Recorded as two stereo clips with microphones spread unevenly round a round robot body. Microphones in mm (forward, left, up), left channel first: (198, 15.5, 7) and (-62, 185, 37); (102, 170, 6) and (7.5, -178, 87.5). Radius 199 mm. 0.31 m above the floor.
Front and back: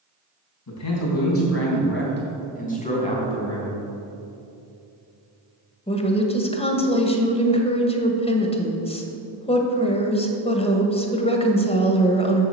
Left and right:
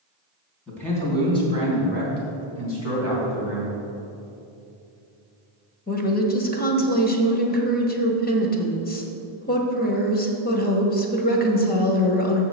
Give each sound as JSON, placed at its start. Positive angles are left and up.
{"t": 0.7, "sound": "a man speaking", "azimuth_deg": -5, "distance_m": 3.0}
{"t": 5.9, "sound": "a woman speaking", "azimuth_deg": 30, "distance_m": 1.5}